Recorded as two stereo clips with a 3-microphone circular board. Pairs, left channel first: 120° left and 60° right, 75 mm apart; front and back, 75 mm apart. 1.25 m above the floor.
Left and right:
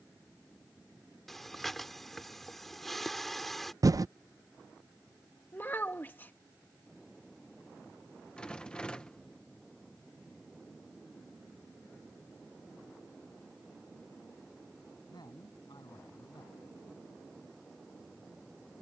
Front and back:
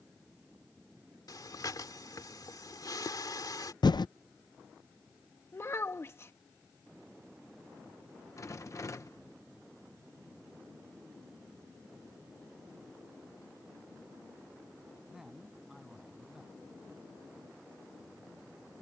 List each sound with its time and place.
1.3 s breathing: 35° left
3.8 s typing on a keyboard: 20° right
5.5 s a child speaking: 55° left
8.4 s a rattle: 40° left
15.0 s a man speaking: 95° left